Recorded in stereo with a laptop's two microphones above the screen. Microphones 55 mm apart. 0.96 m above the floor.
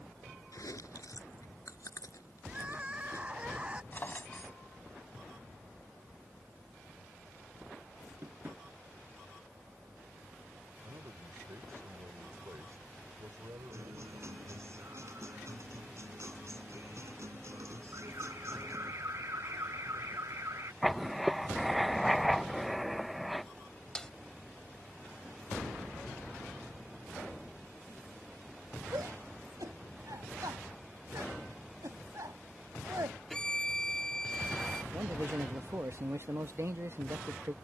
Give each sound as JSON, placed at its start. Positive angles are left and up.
{"t": 0.5, "sound": "chewing", "side_deg": 80}
{"t": 2.5, "sound": "crying", "side_deg": -25}
{"t": 3.9, "sound": "a drawer", "side_deg": 30}
{"t": 8.2, "sound": "tapping", "side_deg": -45}
{"t": 10.8, "sound": "a man speaking", "side_deg": -70}
{"t": 13.7, "sound": "a guitar", "side_deg": -60}
{"t": 17.9, "sound": "an alarm", "side_deg": -55}
{"t": 20.8, "sound": "writing", "side_deg": -5}
{"t": 23.9, "sound": "a snare drum", "side_deg": 15}
{"t": 28.9, "sound": "a shout", "side_deg": -85}
{"t": 33.3, "sound": "a violin", "side_deg": 10}
{"t": 34.9, "sound": "a man speaking", "side_deg": -50}